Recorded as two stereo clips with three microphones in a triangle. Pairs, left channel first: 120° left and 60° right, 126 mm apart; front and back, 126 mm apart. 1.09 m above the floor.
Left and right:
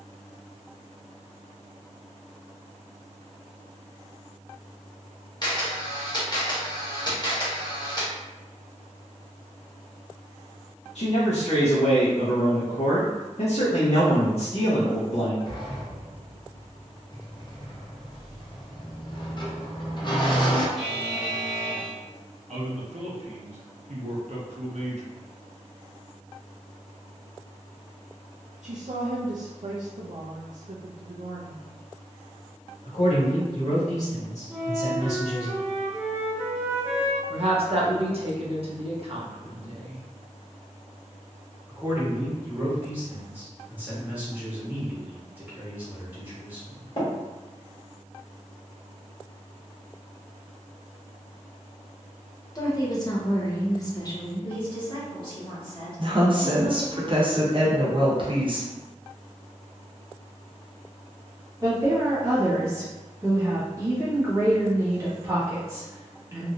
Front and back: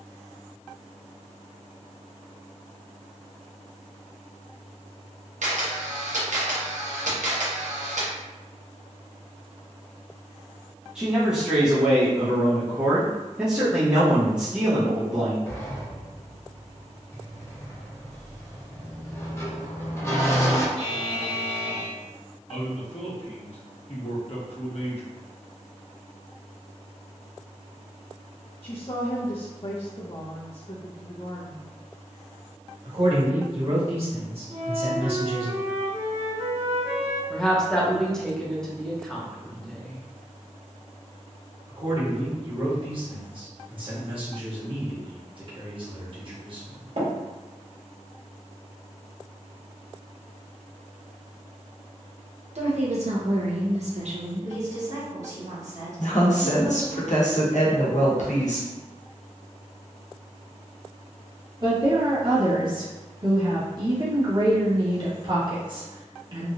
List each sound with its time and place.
5.4 s a camera shutter: 175° left, 0.9 m
10.9 s a man speaking: 100° left, 0.7 m
15.5 s a sliding door: 65° left, 0.7 m
20.8 s a buzzer: 150° right, 1.5 m
22.5 s a man speaking: 35° right, 1.0 m
28.6 s a woman speaking: 40° right, 0.6 m
32.9 s a man speaking: 140° left, 1.6 m
34.5 s a flute: 145° right, 1.7 m
37.3 s a woman speaking: 85° right, 0.9 m
41.7 s a man speaking: 135° right, 1.3 m
47.0 s tapping: 160° left, 1.5 m
52.5 s a woman speaking: 175° left, 0.8 m
54.4 s a woman speaking: 165° left, 1.6 m
56.0 s a woman speaking: 10° right, 1.0 m
61.6 s a woman speaking: 125° right, 1.5 m